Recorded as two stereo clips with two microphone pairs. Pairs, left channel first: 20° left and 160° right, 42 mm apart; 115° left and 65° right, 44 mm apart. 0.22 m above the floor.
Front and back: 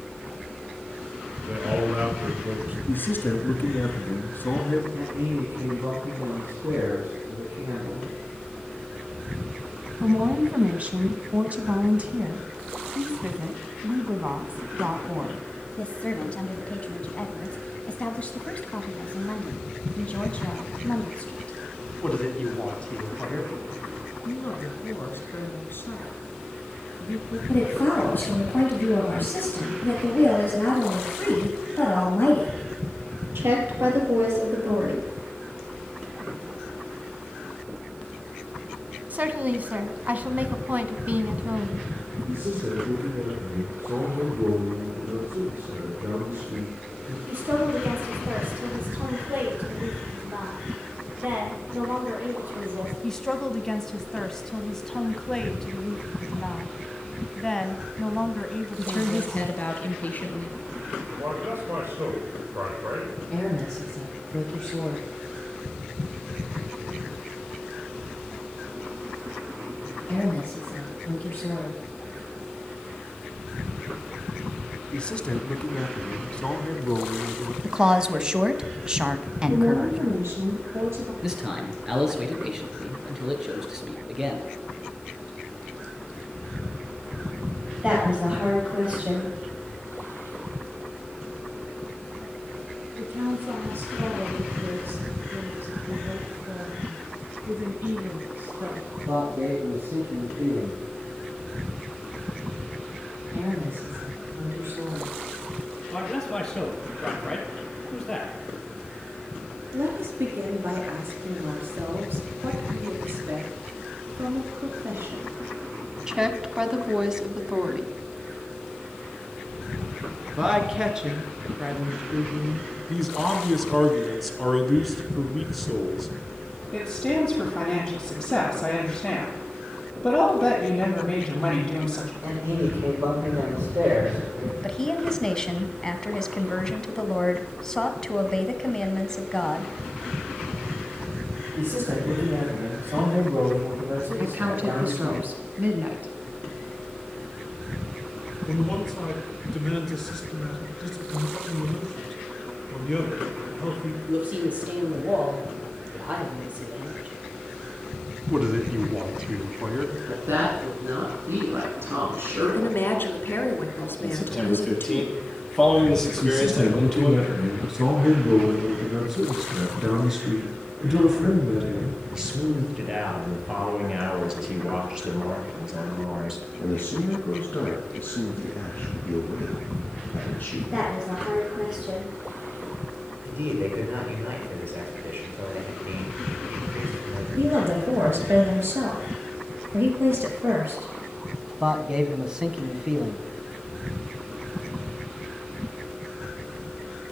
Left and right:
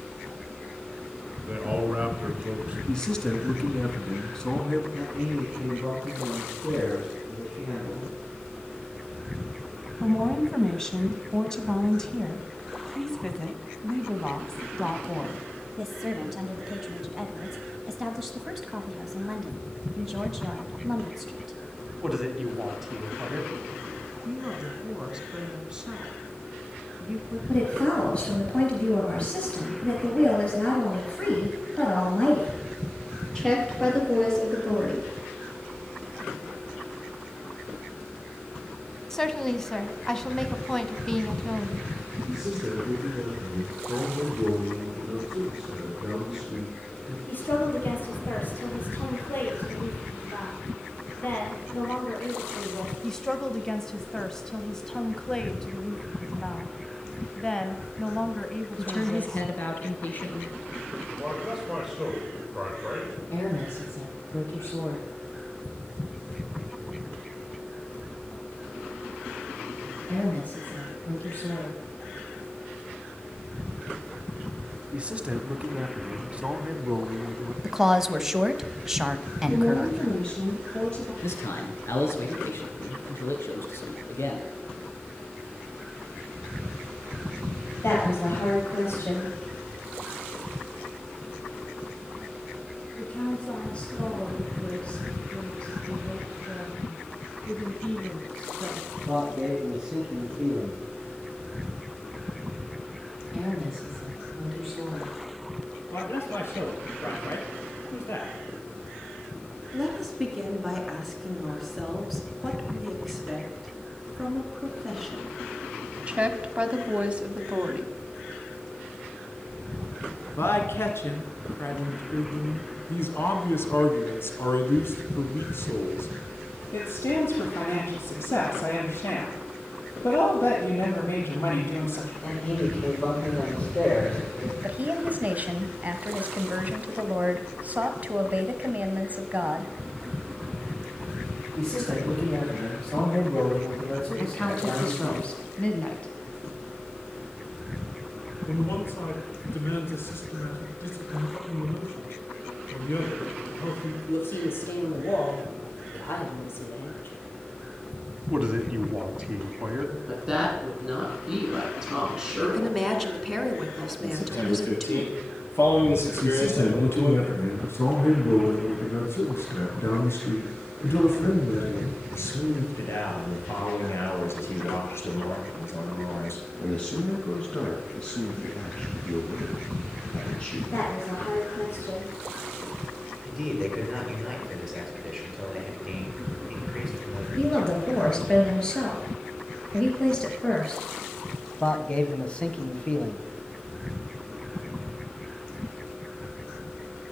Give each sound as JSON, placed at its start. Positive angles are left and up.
{"t": 1.5, "sound": "a man speaking", "azimuth_deg": -120, "distance_m": 2.0}
{"t": 2.9, "sound": "a man speaking", "azimuth_deg": 45, "distance_m": 2.5}
{"t": 4.9, "sound": "a man speaking", "azimuth_deg": -135, "distance_m": 5.5}
{"t": 10.0, "sound": "a woman speaking", "azimuth_deg": -175, "distance_m": 1.7}
{"t": 15.8, "sound": "a woman speaking", "azimuth_deg": 25, "distance_m": 1.2}
{"t": 22.0, "sound": "a man speaking", "azimuth_deg": 10, "distance_m": 1.8}
{"t": 24.2, "sound": "a woman speaking", "azimuth_deg": 10, "distance_m": 2.5}
{"t": 27.5, "sound": "a woman speaking", "azimuth_deg": 55, "distance_m": 3.5}
{"t": 33.4, "sound": "a woman speaking", "azimuth_deg": -165, "distance_m": 5.5}
{"t": 39.1, "sound": "a woman speaking", "azimuth_deg": -170, "distance_m": 1.2}
{"t": 42.2, "sound": "a man speaking", "azimuth_deg": -140, "distance_m": 3.5}
{"t": 47.3, "sound": "a woman speaking", "azimuth_deg": 160, "distance_m": 5.0}
{"t": 53.0, "sound": "a woman speaking", "azimuth_deg": 65, "distance_m": 1.0}
{"t": 58.8, "sound": "a woman speaking", "azimuth_deg": 70, "distance_m": 3.0}
{"t": 61.2, "sound": "a man speaking", "azimuth_deg": -150, "distance_m": 8.5}
{"t": 63.3, "sound": "a woman speaking", "azimuth_deg": 100, "distance_m": 3.5}
{"t": 70.1, "sound": "a woman speaking", "azimuth_deg": 70, "distance_m": 4.0}
{"t": 74.9, "sound": "a man speaking", "azimuth_deg": -20, "distance_m": 1.2}
{"t": 77.6, "sound": "a woman speaking", "azimuth_deg": -130, "distance_m": 1.0}
{"t": 79.5, "sound": "a woman speaking", "azimuth_deg": -175, "distance_m": 6.0}
{"t": 81.2, "sound": "a man speaking", "azimuth_deg": 125, "distance_m": 3.0}
{"t": 87.8, "sound": "a woman speaking", "azimuth_deg": 140, "distance_m": 5.5}
{"t": 93.0, "sound": "a woman speaking", "azimuth_deg": 180, "distance_m": 2.5}
{"t": 98.9, "sound": "a man speaking", "azimuth_deg": -140, "distance_m": 7.0}
{"t": 103.3, "sound": "a woman speaking", "azimuth_deg": -155, "distance_m": 8.5}
{"t": 105.9, "sound": "a man speaking", "azimuth_deg": 100, "distance_m": 4.0}
{"t": 109.7, "sound": "a woman speaking", "azimuth_deg": -155, "distance_m": 3.5}
{"t": 116.1, "sound": "a woman speaking", "azimuth_deg": -100, "distance_m": 1.3}
{"t": 120.4, "sound": "a woman speaking", "azimuth_deg": 130, "distance_m": 2.5}
{"t": 122.9, "sound": "a man speaking", "azimuth_deg": 105, "distance_m": 2.0}
{"t": 126.7, "sound": "a woman speaking", "azimuth_deg": 100, "distance_m": 5.5}
{"t": 132.2, "sound": "a man speaking", "azimuth_deg": -175, "distance_m": 9.0}
{"t": 134.6, "sound": "a woman speaking", "azimuth_deg": -45, "distance_m": 1.4}
{"t": 141.6, "sound": "a man speaking", "azimuth_deg": -160, "distance_m": 9.0}
{"t": 144.2, "sound": "a woman speaking", "azimuth_deg": 175, "distance_m": 2.0}
{"t": 148.5, "sound": "a man speaking", "azimuth_deg": 105, "distance_m": 4.0}
{"t": 154.1, "sound": "a woman speaking", "azimuth_deg": 145, "distance_m": 4.5}
{"t": 158.3, "sound": "a man speaking", "azimuth_deg": -115, "distance_m": 1.4}
{"t": 160.1, "sound": "a woman speaking", "azimuth_deg": -140, "distance_m": 7.0}
{"t": 162.4, "sound": "a woman speaking", "azimuth_deg": 30, "distance_m": 2.5}
{"t": 164.0, "sound": "a man speaking", "azimuth_deg": 95, "distance_m": 4.5}
{"t": 166.2, "sound": "a man speaking", "azimuth_deg": 120, "distance_m": 3.0}
{"t": 172.1, "sound": "a man speaking", "azimuth_deg": 125, "distance_m": 4.0}
{"t": 176.6, "sound": "a man speaking", "azimuth_deg": 60, "distance_m": 2.5}
{"t": 180.7, "sound": "a woman speaking", "azimuth_deg": 125, "distance_m": 3.5}
{"t": 183.2, "sound": "a man speaking", "azimuth_deg": -145, "distance_m": 5.0}
{"t": 187.4, "sound": "a woman speaking", "azimuth_deg": -170, "distance_m": 4.0}
{"t": 191.5, "sound": "a man speaking", "azimuth_deg": 150, "distance_m": 1.4}